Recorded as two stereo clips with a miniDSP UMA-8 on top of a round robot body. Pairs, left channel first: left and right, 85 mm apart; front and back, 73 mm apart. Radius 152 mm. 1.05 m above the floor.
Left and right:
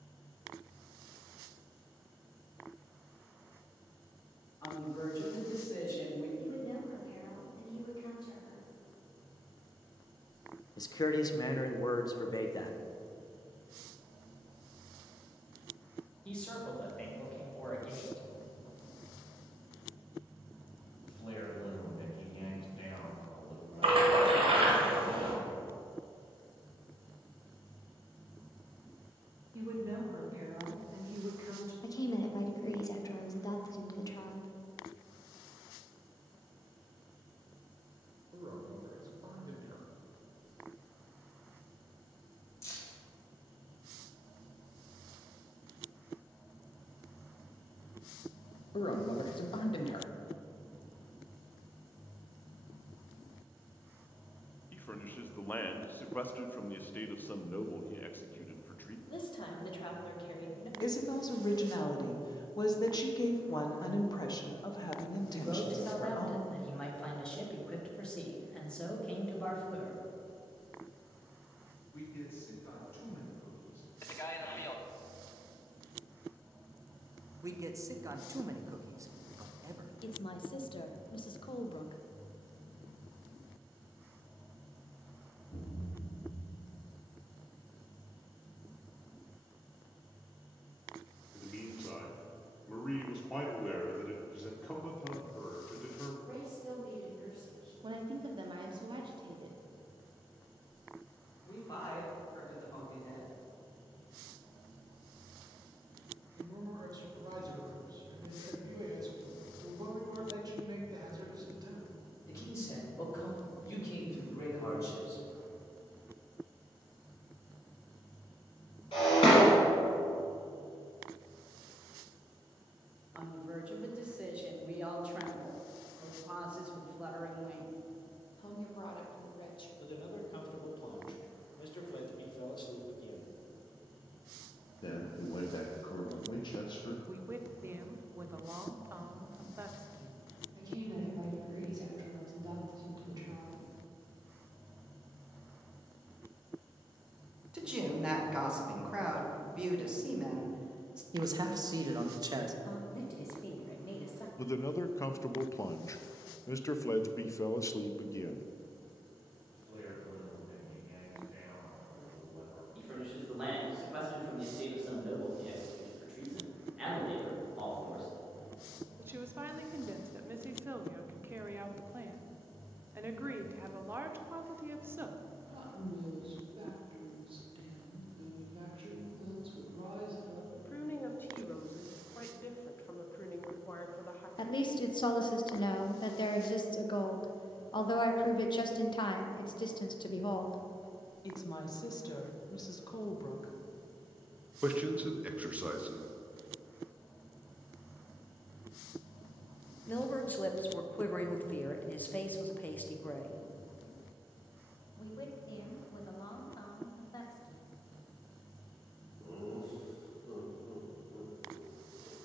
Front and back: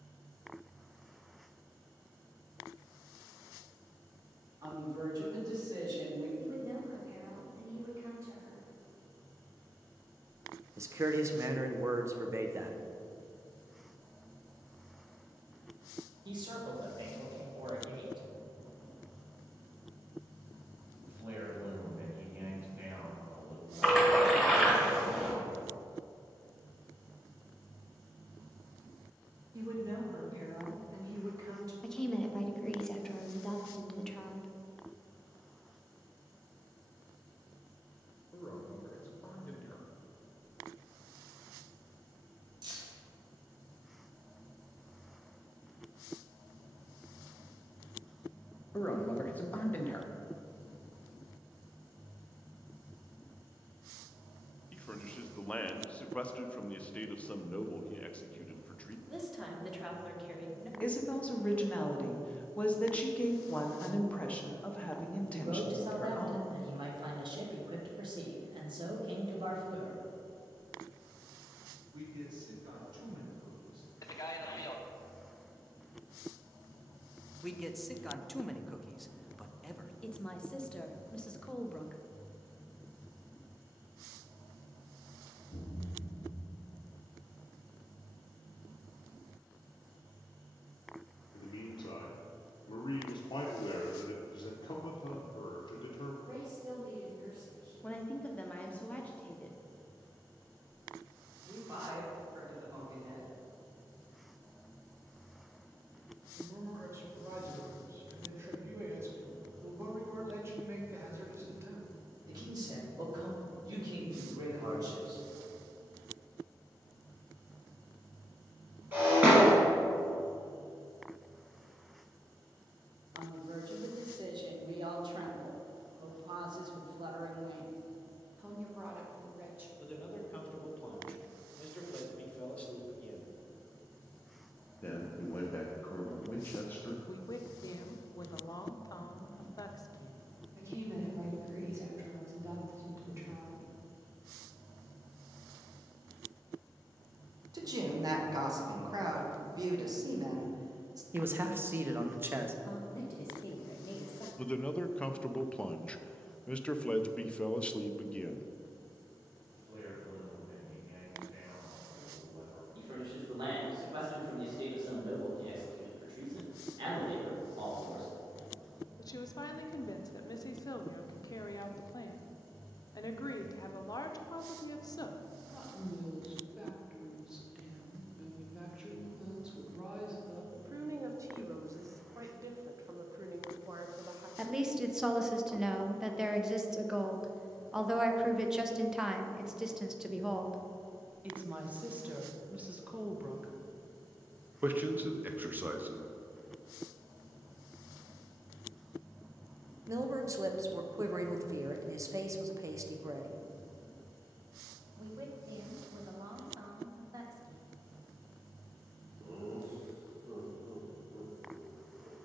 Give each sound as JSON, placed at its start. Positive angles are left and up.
{"t": 4.6, "sound": "a woman speaking", "azimuth_deg": 145, "distance_m": 2.0}
{"t": 6.4, "sound": "a woman speaking", "azimuth_deg": 125, "distance_m": 1.7}
{"t": 10.8, "sound": "a man speaking", "azimuth_deg": 130, "distance_m": 0.6}
{"t": 16.2, "sound": "a man speaking", "azimuth_deg": 170, "distance_m": 1.2}
{"t": 21.0, "sound": "a man speaking", "azimuth_deg": 115, "distance_m": 1.8}
{"t": 23.8, "sound": "a splash", "azimuth_deg": -95, "distance_m": 1.6}
{"t": 29.5, "sound": "a woman speaking", "azimuth_deg": -145, "distance_m": 1.9}
{"t": 31.8, "sound": "a woman speaking", "azimuth_deg": 80, "distance_m": 0.9}
{"t": 38.3, "sound": "a man speaking", "azimuth_deg": -65, "distance_m": 1.0}
{"t": 42.6, "sound": "keys jangling", "azimuth_deg": 150, "distance_m": 1.1}
{"t": 48.7, "sound": "a man speaking", "azimuth_deg": 70, "distance_m": 0.6}
{"t": 54.7, "sound": "a man speaking", "azimuth_deg": 50, "distance_m": 0.7}
{"t": 59.1, "sound": "a woman speaking", "azimuth_deg": 90, "distance_m": 1.2}
{"t": 60.8, "sound": "a woman speaking", "azimuth_deg": 70, "distance_m": 0.9}
{"t": 65.3, "sound": "a man speaking", "azimuth_deg": 170, "distance_m": 1.3}
{"t": 71.9, "sound": "a man speaking", "azimuth_deg": 155, "distance_m": 2.0}
{"t": 74.0, "sound": "a man speaking", "azimuth_deg": 35, "distance_m": 0.8}
{"t": 77.4, "sound": "a man speaking", "azimuth_deg": -90, "distance_m": 0.7}
{"t": 80.0, "sound": "a woman speaking", "azimuth_deg": 75, "distance_m": 0.5}
{"t": 85.5, "sound": "a thud", "azimuth_deg": 30, "distance_m": 1.0}
{"t": 91.3, "sound": "a man speaking", "azimuth_deg": 15, "distance_m": 0.6}
{"t": 96.2, "sound": "a woman speaking", "azimuth_deg": -175, "distance_m": 1.7}
{"t": 97.8, "sound": "a woman speaking", "azimuth_deg": -70, "distance_m": 0.6}
{"t": 101.5, "sound": "a man speaking", "azimuth_deg": 140, "distance_m": 2.0}
{"t": 106.4, "sound": "a man speaking", "azimuth_deg": -130, "distance_m": 1.6}
{"t": 112.3, "sound": "a man speaking", "azimuth_deg": 145, "distance_m": 2.5}
{"t": 118.9, "sound": "breaking glass", "azimuth_deg": 115, "distance_m": 2.0}
{"t": 123.2, "sound": "a woman speaking", "azimuth_deg": -165, "distance_m": 1.1}
{"t": 128.4, "sound": "a woman speaking", "azimuth_deg": 115, "distance_m": 1.1}
{"t": 129.8, "sound": "a man speaking", "azimuth_deg": 70, "distance_m": 1.2}
{"t": 134.8, "sound": "a man speaking", "azimuth_deg": 60, "distance_m": 0.6}
{"t": 137.0, "sound": "a woman speaking", "azimuth_deg": -30, "distance_m": 0.7}
{"t": 140.6, "sound": "a woman speaking", "azimuth_deg": -130, "distance_m": 2.0}
{"t": 147.5, "sound": "a man speaking", "azimuth_deg": -165, "distance_m": 1.3}
{"t": 151.1, "sound": "a man speaking", "azimuth_deg": -120, "distance_m": 0.8}
{"t": 152.6, "sound": "a woman speaking", "azimuth_deg": 40, "distance_m": 0.9}
{"t": 154.4, "sound": "a man speaking", "azimuth_deg": 65, "distance_m": 0.5}
{"t": 159.5, "sound": "a man speaking", "azimuth_deg": -155, "distance_m": 2.5}
{"t": 162.8, "sound": "a man speaking", "azimuth_deg": -170, "distance_m": 1.4}
{"t": 169.0, "sound": "a woman speaking", "azimuth_deg": -30, "distance_m": 0.7}
{"t": 175.5, "sound": "a woman speaking", "azimuth_deg": -100, "distance_m": 1.3}
{"t": 180.5, "sound": "a woman speaking", "azimuth_deg": 150, "distance_m": 0.9}
{"t": 184.4, "sound": "a woman speaking", "azimuth_deg": 100, "distance_m": 0.7}
{"t": 191.2, "sound": "a woman speaking", "azimuth_deg": 115, "distance_m": 0.9}
{"t": 194.6, "sound": "a man speaking", "azimuth_deg": -145, "distance_m": 0.7}
{"t": 199.9, "sound": "a woman speaking", "azimuth_deg": 155, "distance_m": 0.8}
{"t": 205.0, "sound": "a woman speaking", "azimuth_deg": 135, "distance_m": 0.8}
{"t": 209.2, "sound": "laughter", "azimuth_deg": 125, "distance_m": 2.0}